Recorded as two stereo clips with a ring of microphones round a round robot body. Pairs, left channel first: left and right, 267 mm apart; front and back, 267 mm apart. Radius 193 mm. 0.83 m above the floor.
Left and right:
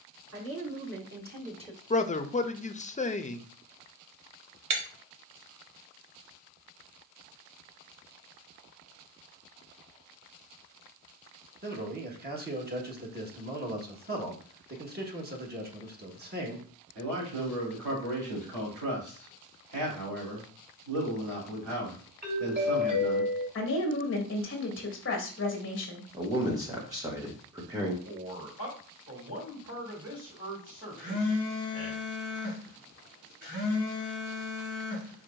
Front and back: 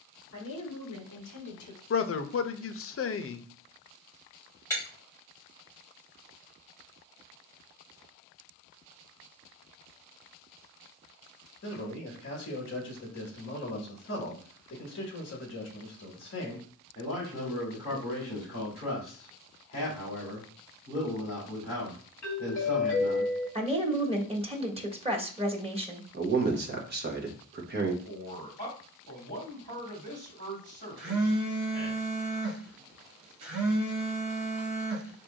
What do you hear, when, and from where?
0.3 s a woman speaking: 55° right, 2.0 m; by 1.8 s 10° right, 1.2 m
1.9 s a man speaking: 25° left, 0.6 m
4.7 s breaking glass: 80° right, 1.1 m
11.6 s a man speaking: 40° right, 1.5 m
16.9 s a man speaking: 75° right, 3.5 m
22.2 s a doorbell: 45° right, 3 m
23.6 s a woman speaking: 115° left, 1.3 m
26.1 s a man speaking: 160° right, 0.9 m
28.1 s a man speaking: 150° right, 2.5 m
31.0 s a phone buzzing: 155° right, 1.0 m